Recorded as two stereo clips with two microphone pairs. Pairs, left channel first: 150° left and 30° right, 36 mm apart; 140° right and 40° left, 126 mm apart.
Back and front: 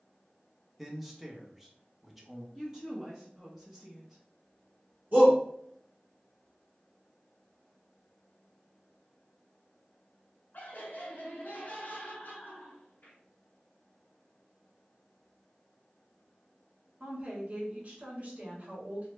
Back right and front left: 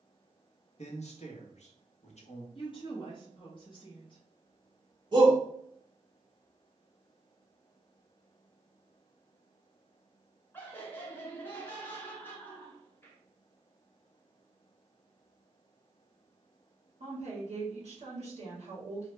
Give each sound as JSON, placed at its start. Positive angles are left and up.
{"t": 0.8, "sound": "a man speaking", "azimuth_deg": -115, "distance_m": 0.8}
{"t": 2.5, "sound": "a woman speaking", "azimuth_deg": -110, "distance_m": 0.9}
{"t": 5.1, "sound": "a shout", "azimuth_deg": -10, "distance_m": 1.4}
{"t": 10.5, "sound": "laughter", "azimuth_deg": 150, "distance_m": 0.8}
{"t": 17.0, "sound": "a woman speaking", "azimuth_deg": 15, "distance_m": 1.6}